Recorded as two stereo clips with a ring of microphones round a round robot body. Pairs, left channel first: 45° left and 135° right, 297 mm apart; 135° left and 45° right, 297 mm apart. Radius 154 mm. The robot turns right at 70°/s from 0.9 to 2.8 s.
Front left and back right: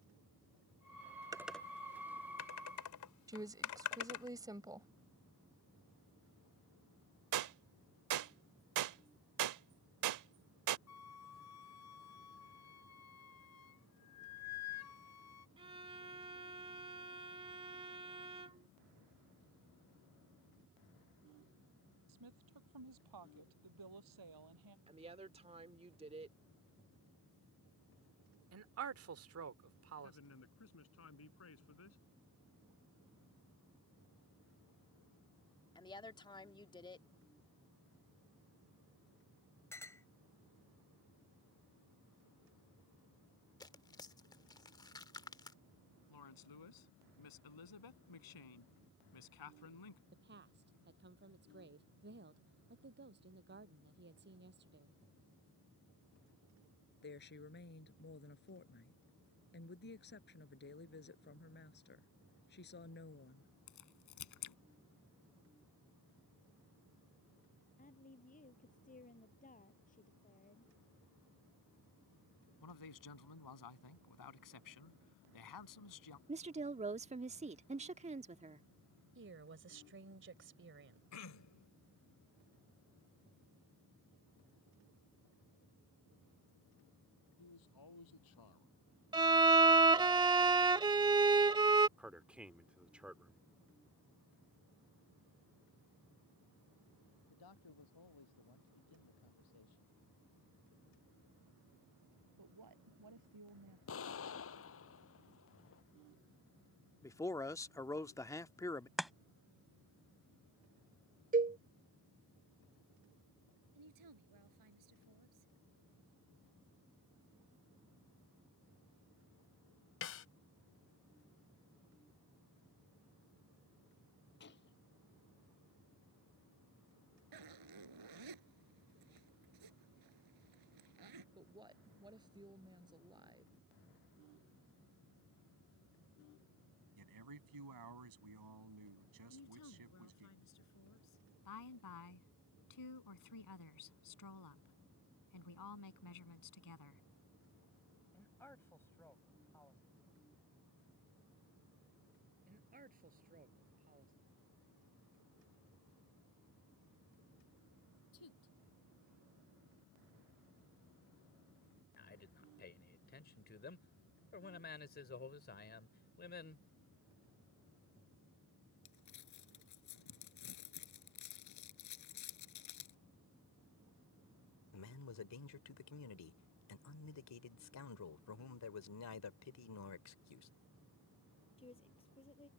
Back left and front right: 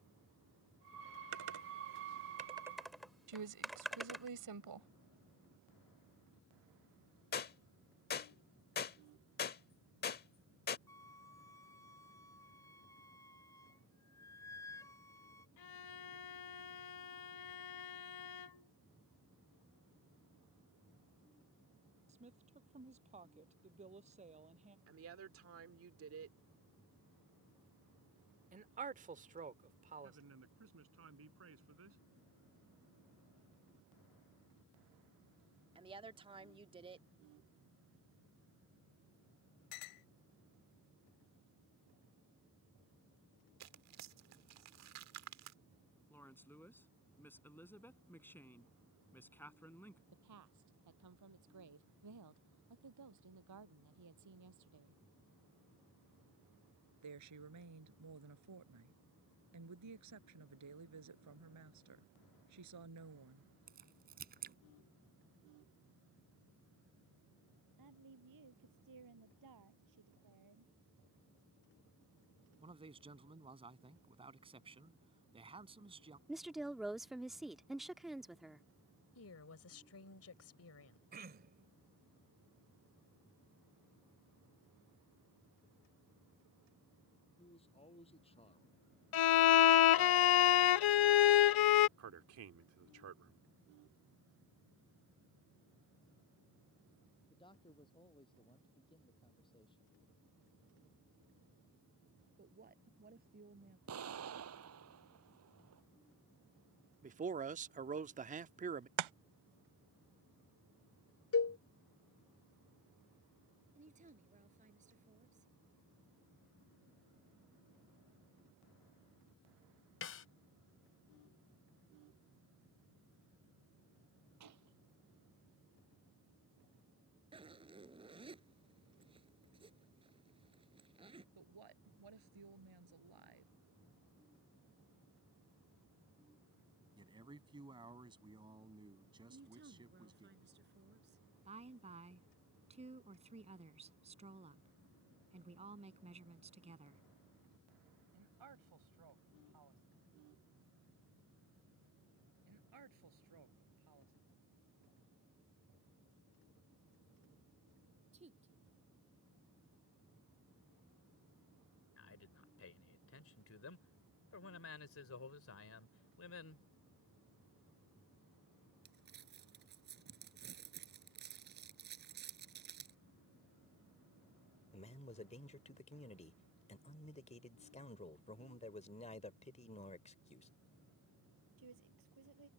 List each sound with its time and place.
1.3 s typing on a keyboard: 60° right; by 4.3 s 45° left
3.3 s a woman speaking: 55° right
7.3 s a gunshot: 165° right
10.9 s a flute: 55° left
15.6 s a violin: 150° left
22.1 s a woman speaking: 115° right
24.9 s a woman speaking: 70° right
28.5 s a man speaking: 105° right
30.0 s a man speaking: straight ahead
35.8 s a woman speaking: 5° right
39.7 s a clink: 125° left
43.6 s tearing paper: 30° right
46.1 s a woman speaking: 50° left
50.1 s a woman speaking: 80° right
57.0 s a woman speaking: 10° right
63.7 s a crack: 15° left
67.8 s a woman speaking: 20° right
72.6 s a man speaking: 30° left
76.3 s a woman speaking: 135° right
79.2 s a woman speaking: 175° left
81.1 s throat clearing: 15° left
87.4 s a man speaking: 65° left
89.1 s a violin: 150° left
92.0 s a man speaking: 50° right
97.3 s a man speaking: 60° left
102.4 s a woman speaking: 105° right
103.9 s an explosion: straight ahead
107.0 s a man speaking: 20° right
109.0 s chopping: 45° right
111.3 s a cowbell: 165° left
113.8 s a woman speaking: 110° right
120.0 s a snare drum: 90° left
124.4 s a gunshot: 10° right
127.3 s a zipper: 120° right
131.3 s a woman speaking: 60° right
137.0 s a man speaking: 120° right
139.3 s a woman speaking: 10° left
141.4 s a woman speaking: 25° left
148.1 s a man speaking: 35° right
152.5 s a man speaking: 70° right
158.1 s a woman speaking: 25° left
162.0 s a man speaking: 100° left
168.8 s crumpling: 15° left
174.7 s a man speaking: 70° left
181.6 s a woman speaking: 25° right